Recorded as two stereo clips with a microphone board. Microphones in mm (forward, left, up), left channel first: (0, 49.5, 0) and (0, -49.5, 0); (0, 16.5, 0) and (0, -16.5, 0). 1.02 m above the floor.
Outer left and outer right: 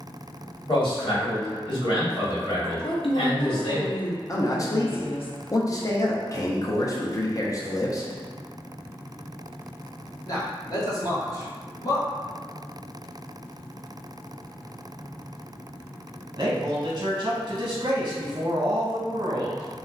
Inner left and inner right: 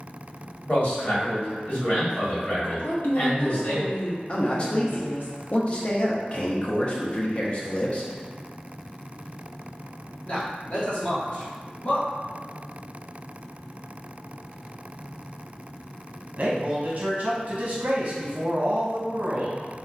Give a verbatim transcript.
Frost crackled, his grandfather crackled, and his neighbor. I'm not sleepy. Want to stay up? Candy cords for three pairs of lips. Now, let us march. March! They pulled the church up to disgrace before all the world.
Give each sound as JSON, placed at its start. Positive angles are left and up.
{"t": 0.7, "sound": "a man speaking", "side_deg": 60, "distance_m": 1.6}
{"t": 2.8, "sound": "a woman speaking", "side_deg": 70, "distance_m": 0.7}
{"t": 4.3, "sound": "a man speaking", "side_deg": 35, "distance_m": 0.5}
{"t": 10.3, "sound": "a man speaking", "side_deg": 35, "distance_m": 0.9}
{"t": 16.4, "sound": "a man speaking", "side_deg": -50, "distance_m": 0.9}